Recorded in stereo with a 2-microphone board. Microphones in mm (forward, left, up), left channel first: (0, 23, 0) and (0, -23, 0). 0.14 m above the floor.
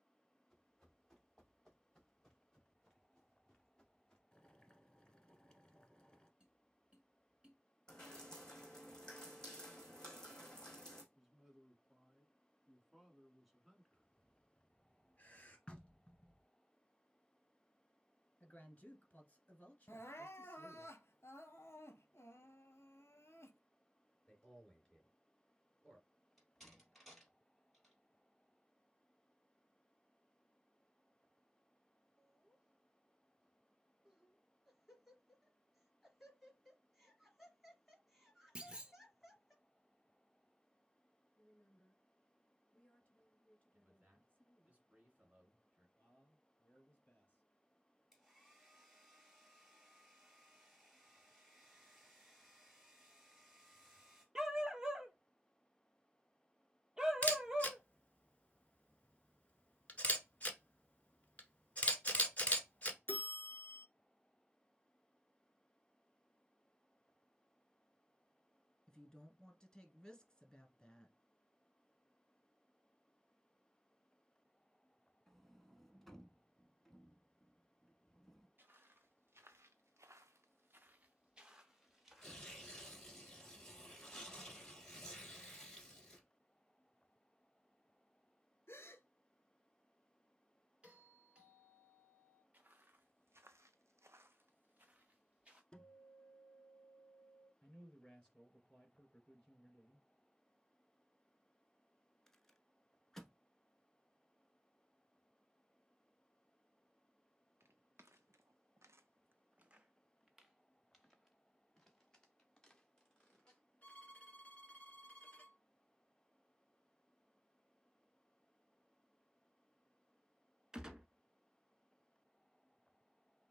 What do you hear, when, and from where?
0.5 s running footsteps: 10° left (ahead or behind), 3.5 m; by 4.2 s 15° left (ahead or behind), 1.5 m
4.3 s boiling: 15° left (ahead or behind), 1.3 m
6.4 s tapping: 20° right (ahead or behind), 1.5 m
7.9 s dripping: 15° left (ahead or behind), 3 m
11.1 s a man speaking: centre (ahead or behind), 1.3 m
13.9 s breathing: 30° left (ahead or behind), 2.5 m
15.7 s knocking: 20° left (ahead or behind), 1.4 m
18.4 s a man speaking: 30° left (ahead or behind), 1.9 m
19.9 s crying: 65° left (ahead or behind), 0.9 m
24.3 s a man speaking: 15° left (ahead or behind), 2 m
26.4 s a door slam: 5° left (ahead or behind), 3 m
32.2 s laughter: centre (ahead or behind), 2.5 m
38.5 s a clunk: 20° right (ahead or behind), 0.9 m
41.4 s a woman speaking: 25° left (ahead or behind), 2 m
43.7 s a man speaking: 30° right (ahead or behind), 2.0 m
46.0 s a man speaking: 25° left (ahead or behind), 2.5 m
48.1 s a hair dryer: 10° right (ahead or behind), 2.5 m
54.4 s a dog barking: 15° right (ahead or behind), 0.9 m
57.2 s a camera shutter: 30° left (ahead or behind), 1.3 m
63.1 s a bell: 50° left (ahead or behind), 0.5 m
68.9 s a woman speaking: 15° left (ahead or behind), 1.4 m
75.3 s a sliding door: 5° left (ahead or behind), 0.9 m
78.6 s footsteps: 45° right (ahead or behind), 1.6 m; by 83.0 s 5° left (ahead or behind), 2 m
82.2 s tearing paper: 15° left (ahead or behind), 3 m
88.7 s a gasp: 60° left (ahead or behind), 0.7 m
90.8 s a doorbell: 25° right (ahead or behind), 1.9 m
92.5 s footsteps: 30° right (ahead or behind), 0.9 m; by 95.6 s 20° right (ahead or behind), 1.2 m
95.7 s a guitar: 15° left (ahead or behind), 0.5 m
97.6 s a man speaking: 15° left (ahead or behind), 2.5 m
102.3 s a rattle: 10° left (ahead or behind), 0.7 m
107.6 s footsteps: 60° right (ahead or behind), 0.9 m; by 113.6 s 20° left (ahead or behind), 2.5 m
113.8 s a violin: 30° left (ahead or behind), 1.2 m
120.7 s a gunshot: 15° right (ahead or behind), 0.9 m